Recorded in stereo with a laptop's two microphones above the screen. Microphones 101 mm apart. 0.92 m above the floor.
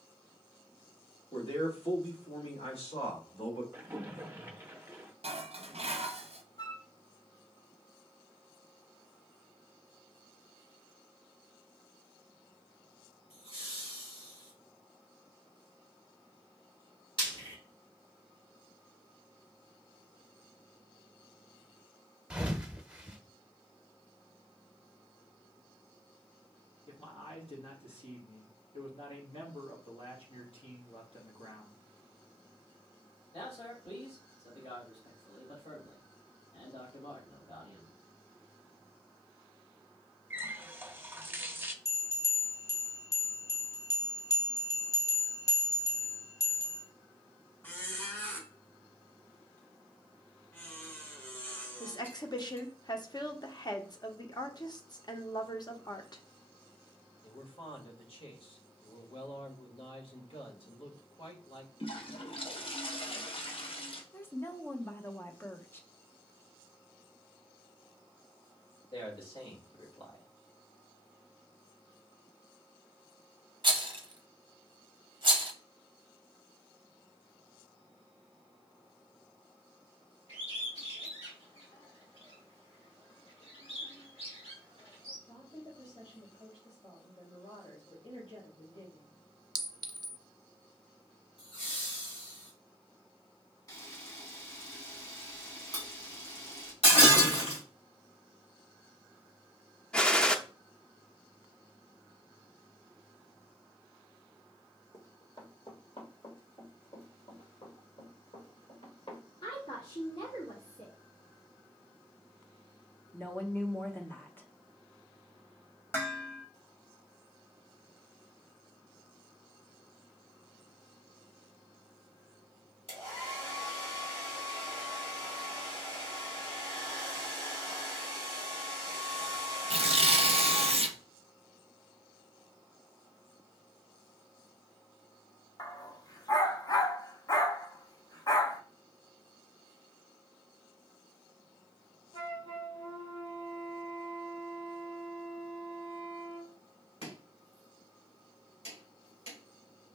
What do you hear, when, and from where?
1.3 s a man speaking: 65° left (ahead or behind), 1.5 m; by 3.6 s 80° left, 2.5 m
3.7 s a splash: 20° right (ahead or behind), 0.6 m
5.2 s dishes clattering: 75° right (ahead or behind), 0.5 m
6.6 s a flute: 45° left (ahead or behind), 0.6 m
13.3 s laughter: 65° left (ahead or behind), 2 m
17.2 s frying: 50° left (ahead or behind), 1.8 m
22.3 s a thud: 10° right (ahead or behind), 0.9 m
26.9 s a man speaking: 75° left (ahead or behind), 2.5 m
33.3 s a man speaking: 80° left, 3 m
40.3 s a running tap: 20° right (ahead or behind), 0.6 m
41.9 s a bell: 35° left (ahead or behind), 0.7 m
47.6 s a squeak: 20° left (ahead or behind), 1.1 m
51.8 s a woman speaking: 40° left (ahead or behind), 0.8 m
57.2 s a man speaking: 65° left (ahead or behind), 1.3 m
61.8 s a toilet flushing: 60° left (ahead or behind), 0.7 m
64.1 s a woman speaking: 20° left (ahead or behind), 0.5 m
68.9 s a man speaking: 60° left (ahead or behind), 1.7 m
73.6 s a rattle: 50° right (ahead or behind), 0.7 m
80.3 s a bird: 80° left, 2.5 m
85.3 s a woman speaking: 80° left, 3 m
89.5 s a clink: 45° right (ahead or behind), 0.5 m
91.4 s laughter: 70° left (ahead or behind), 1.9 m
93.7 s a camera shutter: 30° left (ahead or behind), 1.5 m
96.8 s breaking glass: 85° left, 2.5 m
99.9 s a gunshot: 10° left (ahead or behind), 0.6 m
104.9 s running footsteps: 35° left (ahead or behind), 1.2 m; by 109.2 s 75° left (ahead or behind), 3.5 m
109.4 s a woman speaking: 70° left (ahead or behind), 1.6 m
113.1 s a woman speaking: 20° left (ahead or behind), 0.9 m
115.9 s dishes clattering: 25° left (ahead or behind), 1.0 m
122.9 s a hair dryer: 70° left (ahead or behind), 1.7 m
129.7 s tearing paper: 70° right (ahead or behind), 0.5 m
135.6 s a dog barking: 40° left (ahead or behind), 0.6 m
142.1 s a flute: 70° left (ahead or behind), 2.5 m
147.0 s chopping: 80° left, 3 m